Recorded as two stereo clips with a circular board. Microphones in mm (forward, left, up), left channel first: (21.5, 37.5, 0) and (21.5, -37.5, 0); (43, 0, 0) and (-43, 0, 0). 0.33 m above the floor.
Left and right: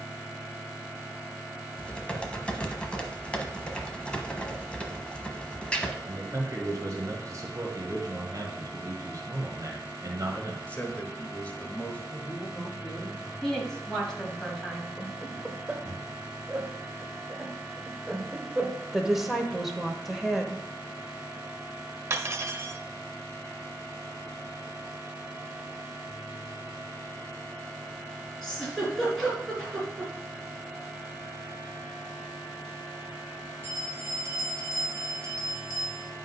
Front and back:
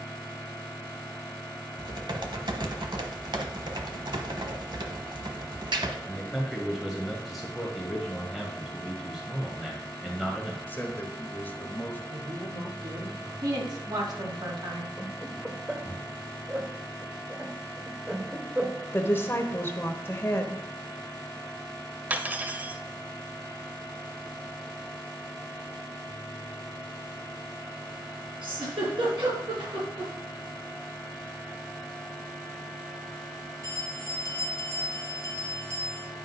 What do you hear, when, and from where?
1.8 s typing on a keyboard: 165° left, 1.0 m
6.1 s a man speaking: 90° right, 1.6 m
10.7 s a man speaking: 40° left, 1.2 m
12.1 s a man speaking: 150° left, 3 m
13.4 s a woman speaking: 170° left, 2.5 m
15.0 s laughter: 140° right, 1.0 m
18.9 s a woman speaking: 10° right, 1.0 m
22.1 s cutlery clinking: 120° right, 0.6 m
28.4 s a giggle: 170° left, 3.5 m
33.6 s a bell: 130° right, 2.5 m